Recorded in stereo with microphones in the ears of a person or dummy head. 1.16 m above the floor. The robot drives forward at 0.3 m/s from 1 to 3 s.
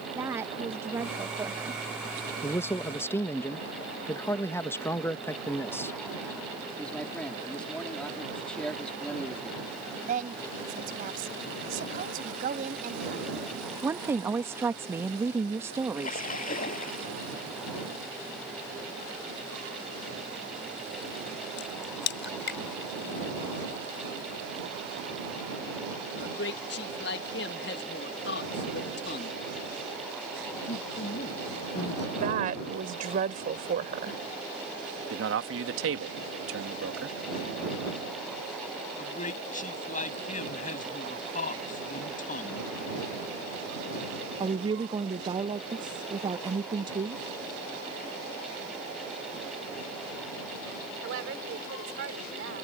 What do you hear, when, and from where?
0.1 s a woman speaking: 20° right (ahead or behind); by 1.8 s 25° right (ahead or behind)
2.4 s a man speaking: 15° left (ahead or behind)
6.8 s a man speaking: 5° left (ahead or behind)
10.1 s a woman speaking: 55° right (ahead or behind)
13.8 s a woman speaking: 10° right (ahead or behind)
16.0 s a splash: 50° left (ahead or behind)
21.6 s a crack: 65° left (ahead or behind)
26.2 s a man speaking: 60° left (ahead or behind)
30.6 s a man speaking: 60° left (ahead or behind)
32.2 s a woman speaking: 45° right (ahead or behind)
35.1 s a man speaking: 75° right (ahead or behind)
39.0 s a man speaking: 45° left (ahead or behind)
44.4 s a woman speaking: 20° right (ahead or behind)
51.0 s a woman speaking: 80° right